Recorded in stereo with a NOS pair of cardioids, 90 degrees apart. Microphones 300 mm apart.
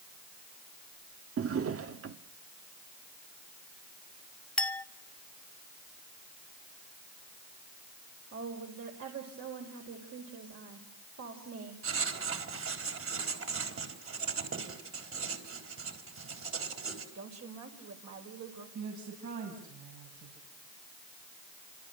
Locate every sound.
1.4 s a drawer: 45° right, 1.5 m
4.6 s a clink: 5° left, 1.5 m
8.3 s a woman speaking: 50° right, 4.5 m
11.8 s writing: 45° right, 4.5 m
17.1 s a woman speaking: 55° right, 5.5 m
18.8 s a woman speaking: 65° right, 8.5 m